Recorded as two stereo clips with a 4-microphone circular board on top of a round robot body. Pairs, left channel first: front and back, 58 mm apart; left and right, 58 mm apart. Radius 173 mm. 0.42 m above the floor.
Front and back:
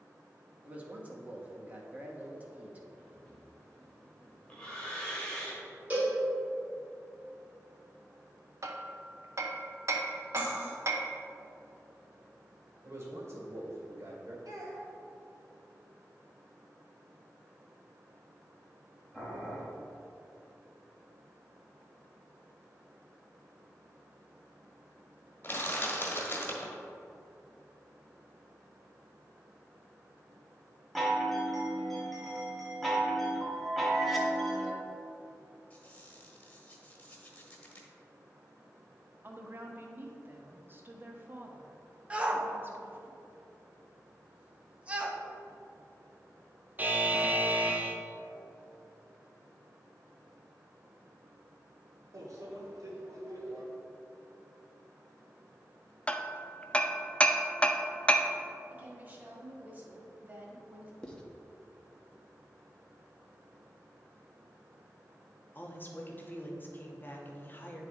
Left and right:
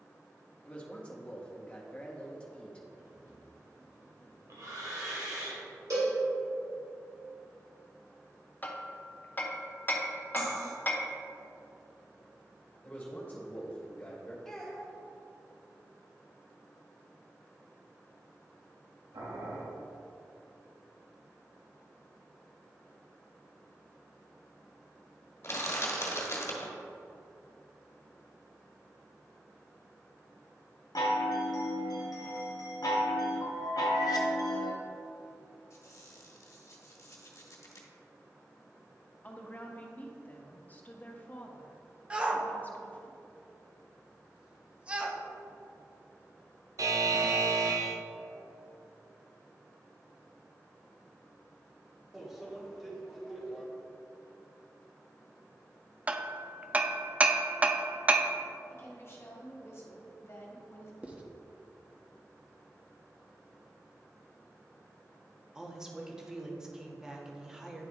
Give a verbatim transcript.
There was once a wolf who got very little to eat. There was once a wolf who got very... On the ground beneath them stood their father, quite skillful. Oh, someone did open the door. Began to shout and whistle, then went blue. All his wicked feelings came back, and he hired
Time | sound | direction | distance
0.6 | a man speaking | 145° left | 1.4 m
3.0 | breathing | 75° right | 2 m
5.9 | a cowbell | 115° right | 2 m
8.6 | hammering | 150° left | 0.7 m
10.4 | cutlery clinking | 120° right | 1.4 m
12.8 | a man speaking | 155° left | 2.5 m
14.4 | a child speaking | 175° left | 1.8 m
19.1 | boiling | 105° right | 2.0 m
25.4 | crushing | 50° left | 1.4 m
30.9 | a chime | 90° left | 0.8 m
35.7 | a squeak | 60° left | 1.3 m
39.2 | a woman speaking | 140° left | 1.1 m
42.1 | a shout | 140° right | 0.9 m
46.8 | a buzzer | 115° right | 0.5 m
52.1 | a microwave | 175° right | 1.4 m
56.1 | hammering | 50° right | 0.7 m
58.7 | a woman speaking | 125° left | 1.7 m
61.0 | writing | 55° right | 1.2 m
65.5 | a woman speaking | 15° right | 1.3 m